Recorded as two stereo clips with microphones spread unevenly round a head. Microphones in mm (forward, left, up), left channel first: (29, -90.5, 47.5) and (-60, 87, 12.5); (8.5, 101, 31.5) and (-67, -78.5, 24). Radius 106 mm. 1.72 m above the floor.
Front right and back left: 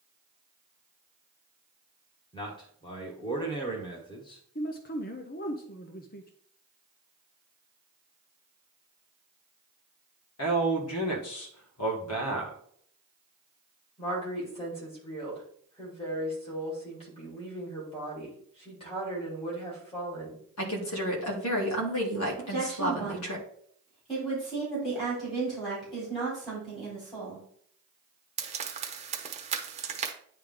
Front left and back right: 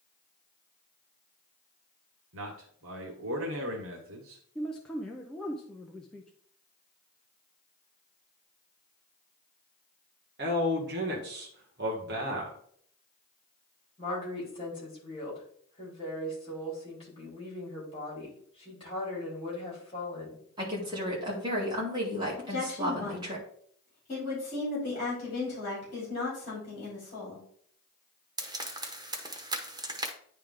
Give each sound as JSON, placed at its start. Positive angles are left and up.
{"t": 2.3, "sound": "a man speaking", "azimuth_deg": -130, "distance_m": 1.3}
{"t": 4.5, "sound": "a man speaking", "azimuth_deg": -20, "distance_m": 0.6}
{"t": 10.4, "sound": "a man speaking", "azimuth_deg": -70, "distance_m": 1.8}
{"t": 14.0, "sound": "a woman speaking", "azimuth_deg": 0, "distance_m": 3.5}
{"t": 20.6, "sound": "a woman speaking", "azimuth_deg": -40, "distance_m": 2.0}
{"t": 22.4, "sound": "a woman speaking", "azimuth_deg": 5, "distance_m": 4.0}
{"t": 28.4, "sound": "frying", "azimuth_deg": 175, "distance_m": 1.0}